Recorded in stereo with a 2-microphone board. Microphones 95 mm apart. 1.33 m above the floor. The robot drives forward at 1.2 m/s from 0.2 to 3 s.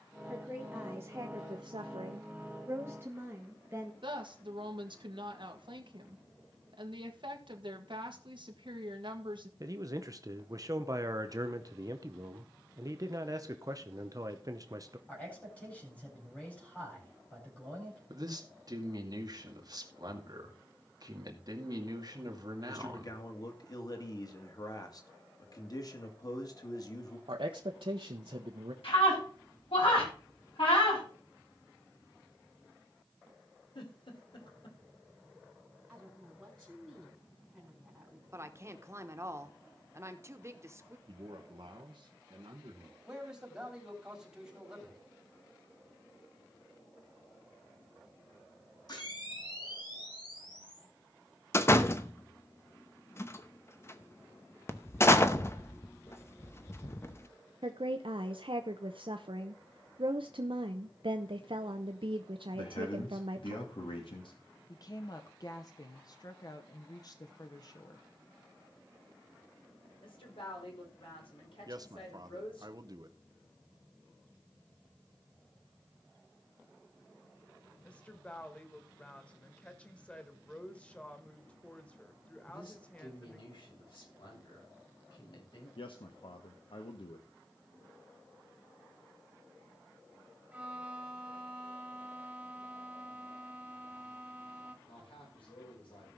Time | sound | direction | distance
0.3 | a woman speaking | 15° right (ahead or behind) | 2 m
4.0 | a woman speaking | 65° right (ahead or behind) | 1.6 m
9.6 | a man speaking | 40° right (ahead or behind) | 0.7 m
15.1 | a man speaking | 15° left (ahead or behind) | 4 m
18.1 | a man speaking | 50° right (ahead or behind) | 2 m
22.7 | a man speaking | 45° left (ahead or behind) | 2 m
27.3 | a man speaking | 80° right | 0.9 m
28.8 | a scream | 80° left | 10 m
33.8 | a giggle | 65° left (ahead or behind) | 2 m
35.9 | a woman speaking | 5° left (ahead or behind) | 4.5 m
38.3 | a woman speaking | 30° right (ahead or behind) | 1.1 m
41.1 | a man speaking | 55° right (ahead or behind) | 1.5 m
43.0 | a man speaking | 10° right (ahead or behind) | 4.5 m
48.9 | a camera shutter | 55° left (ahead or behind) | 8.5 m
51.5 | a door slam | 30° left (ahead or behind) | 0.8 m
57.6 | a woman speaking | 75° right (ahead or behind) | 0.6 m
62.5 | a man speaking | 70° left (ahead or behind) | 2.5 m
64.7 | a woman speaking | 45° left (ahead or behind) | 0.9 m
70.0 | a woman speaking | 80° left | 4 m
71.7 | a man speaking | 45° right (ahead or behind) | 0.9 m
77.8 | a woman speaking | 15° left (ahead or behind) | 1.6 m
82.5 | a man speaking | 65° left (ahead or behind) | 6 m
85.8 | a man speaking | 75° left (ahead or behind) | 1.0 m
90.5 | a violin | 15° right (ahead or behind) | 1.4 m
94.8 | a man speaking | 90° left | 7.5 m